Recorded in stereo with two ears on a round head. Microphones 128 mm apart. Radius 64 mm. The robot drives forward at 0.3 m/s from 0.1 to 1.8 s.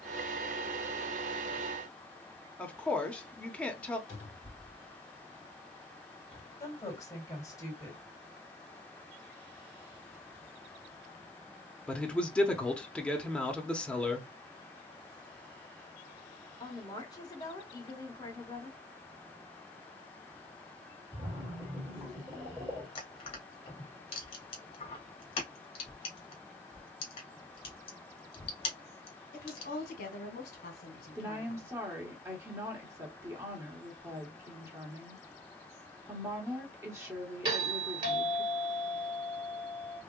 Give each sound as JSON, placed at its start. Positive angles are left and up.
{"t": 2.6, "sound": "a woman speaking", "side_deg": 10, "distance_m": 0.9}
{"t": 4.1, "sound": "a cupboard door", "side_deg": 45, "distance_m": 2.5}
{"t": 6.6, "sound": "a woman speaking", "side_deg": 25, "distance_m": 2.5}
{"t": 11.9, "sound": "a man speaking", "side_deg": 5, "distance_m": 0.9}
{"t": 16.6, "sound": "a woman speaking", "side_deg": 30, "distance_m": 1.4}
{"t": 21.1, "sound": "a splash", "side_deg": -15, "distance_m": 2.0}
{"t": 22.9, "sound": "crushing", "side_deg": 40, "distance_m": 1.5}
{"t": 29.3, "sound": "a woman speaking", "side_deg": 70, "distance_m": 2.0}
{"t": 31.1, "sound": "a woman speaking", "side_deg": -20, "distance_m": 1.5}
{"t": 37.5, "sound": "a doorbell", "side_deg": -35, "distance_m": 1.7}